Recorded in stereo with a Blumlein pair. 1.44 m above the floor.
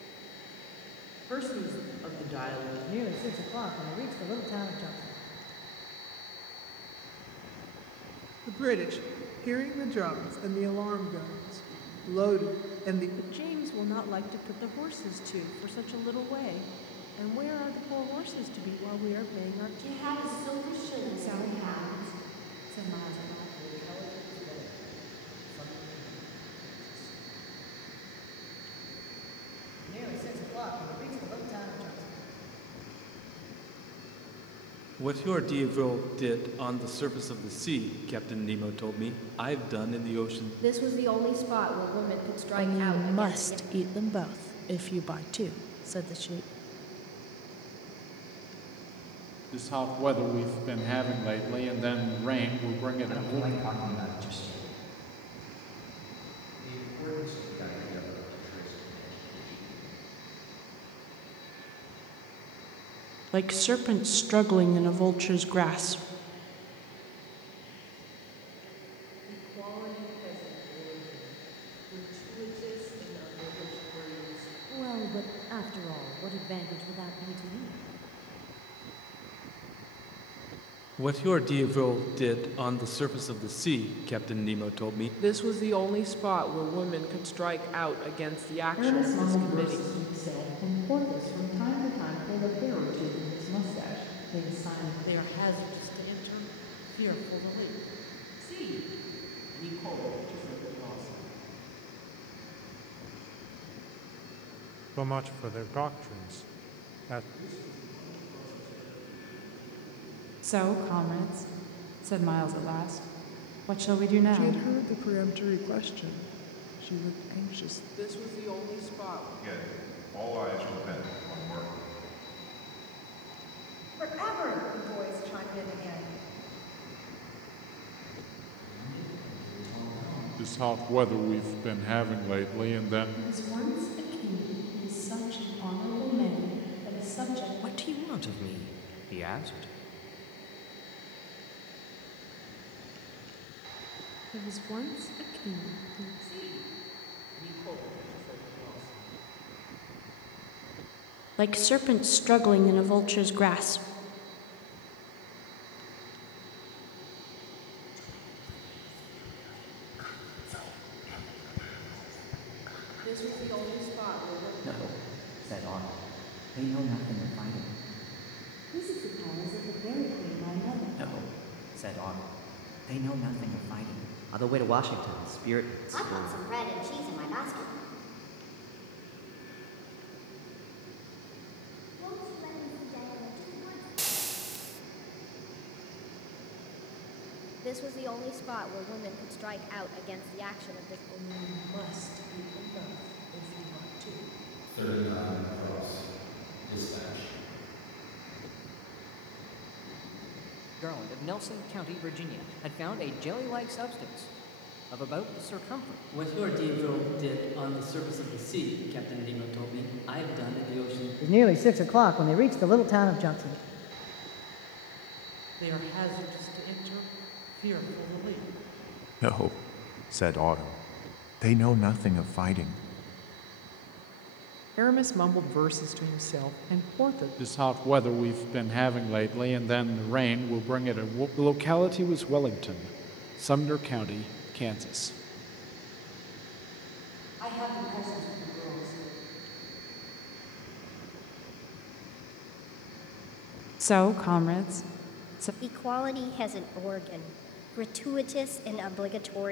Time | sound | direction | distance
1.3 | a man speaking | 15° left | 4.5 m
2.8 | a man speaking | 35° left | 1.9 m
8.5 | a woman speaking | 25° right | 1.7 m
13.2 | a woman speaking | 55° left | 1.1 m
19.8 | a woman speaking | 50° right | 5 m
21.2 | a woman speaking | 55° right | 2.5 m
23.6 | a man speaking | 15° left | 7.5 m
29.8 | a man speaking | 5° left | 9.5 m
35.0 | a man speaking | 10° right | 1.8 m
40.6 | a woman speaking | 55° right | 1.5 m
42.6 | a woman speaking | 10° right | 0.7 m
49.5 | a man speaking | 15° right | 2.5 m
53.1 | a man speaking | 10° right | 9 m
56.6 | a man speaking | 60° left | 7.5 m
63.3 | a woman speaking | 25° right | 1.3 m
69.3 | a woman speaking | 30° right | 4.5 m
74.7 | a woman speaking | 30° right | 1.7 m
81.0 | a man speaking | 10° left | 1.3 m
85.2 | a woman speaking | 15° right | 1.6 m
88.8 | a woman speaking | 40° left | 3 m
95.0 | a man speaking | 70° left | 1.2 m
98.4 | a woman speaking | 10° right | 8 m
105.0 | a man speaking | 20° right | 0.7 m
107.3 | a man speaking | 45° left | 8.5 m
110.4 | a woman speaking | 45° right | 1.9 m
114.3 | a woman speaking | 55° left | 0.8 m
118.0 | a woman speaking | 25° left | 2.5 m
119.3 | a man speaking | 5° left | 9.5 m
124.0 | a woman speaking | 20° left | 6.5 m
128.6 | a man speaking | 60° left | 7 m
130.4 | a man speaking | 35° right | 1.3 m
133.2 | a woman speaking | 25° left | 8 m
137.6 | a man speaking | 40° left | 1.5 m
144.3 | a woman speaking | straight ahead | 2.5 m
146.2 | a woman speaking | 15° left | 6 m
151.4 | a woman speaking | 50° left | 1.0 m
158.0 | whispering | 45° left | 1.2 m
163.0 | a woman speaking | 60° right | 2.5 m
164.6 | a man speaking | 15° right | 2.5 m
168.7 | a woman speaking | 25° right | 3.5 m
171.0 | a man speaking | 35° left | 2.5 m
174.3 | a man speaking | 55° right | 1.0 m
175.9 | a woman speaking | 10° left | 6 m
182.0 | a woman speaking | 55° left | 2 m
184.0 | frying | 10° right | 0.6 m
187.6 | a woman speaking | 15° left | 1.5 m
191.1 | a woman speaking | 35° right | 4.5 m
194.7 | a man speaking | 70° left | 7 m
200.8 | a man speaking | 30° left | 1.6 m
206.1 | a man speaking | 35° left | 4.5 m
211.2 | a man speaking | 45° left | 0.6 m
215.6 | a man speaking | 65° right | 1.7 m
219.2 | a man speaking | 45° left | 0.6 m
224.8 | a woman speaking | 60° right | 0.7 m
227.4 | a man speaking | 10° right | 0.8 m
231.4 | a man speaking | 5° right | 0.8 m
237.4 | a woman speaking | 25° left | 9.5 m
243.8 | a woman speaking | 20° left | 0.8 m
245.6 | a woman speaking | 25° left | 0.9 m